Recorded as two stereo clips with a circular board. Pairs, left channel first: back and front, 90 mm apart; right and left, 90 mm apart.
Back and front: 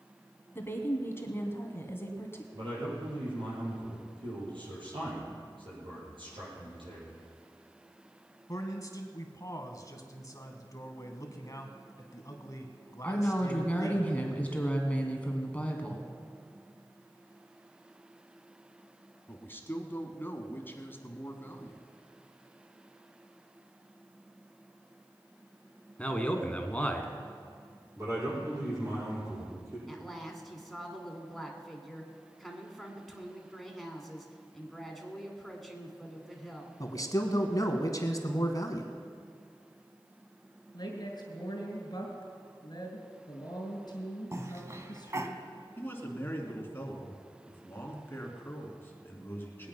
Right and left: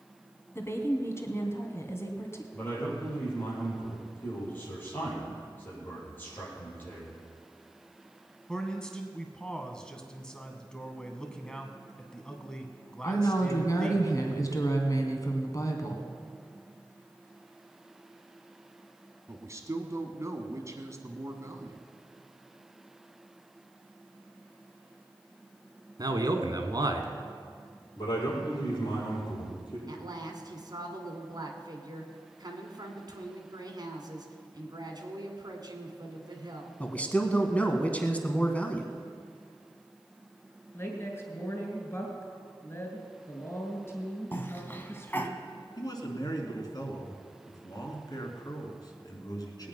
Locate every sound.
0.6 s a woman speaking: 135° right, 1.9 m
2.5 s a man speaking: 20° right, 6 m
8.5 s a man speaking: 170° right, 1.4 m
13.0 s a woman speaking: 115° right, 2 m
19.3 s a man speaking: 125° left, 1.5 m
26.0 s a man speaking: 110° left, 1.6 m
27.9 s a man speaking: 55° right, 7 m
29.9 s a woman speaking: 90° left, 2.0 m
36.8 s a man speaking: 160° right, 1.5 m
40.7 s a woman speaking: 150° right, 2.5 m
44.3 s a cough: 35° right, 1.5 m
45.8 s a man speaking: 120° right, 2.5 m